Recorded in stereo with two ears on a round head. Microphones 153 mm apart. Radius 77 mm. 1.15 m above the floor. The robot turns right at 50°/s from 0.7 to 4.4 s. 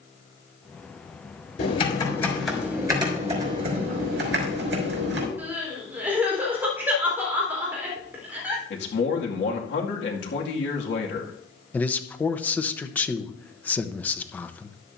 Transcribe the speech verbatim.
Oh, God. It's more than one hundred twenty years later. And his poor sister, too, said Missus Boffin.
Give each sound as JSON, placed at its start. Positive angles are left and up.
{"t": 1.6, "sound": "typing on a keyboard", "azimuth_deg": 135, "distance_m": 3.5}
{"t": 5.4, "sound": "crying", "side_deg": -10, "distance_m": 4.5}
{"t": 8.7, "sound": "a man speaking", "side_deg": 70, "distance_m": 2.5}
{"t": 11.7, "sound": "a man speaking", "side_deg": 10, "distance_m": 0.8}